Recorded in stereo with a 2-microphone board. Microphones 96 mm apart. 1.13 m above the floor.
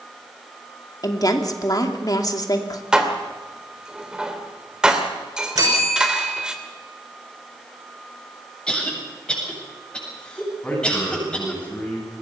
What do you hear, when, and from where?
1.0 s a woman speaking: 45° left (ahead or behind), 2.5 m
2.9 s dishes clattering: 10° right (ahead or behind), 2.5 m
5.5 s a bell: 40° right (ahead or behind), 5.5 m
8.7 s a cough: 10° left (ahead or behind), 8.5 m
10.6 s a man speaking: 15° left (ahead or behind), 10 m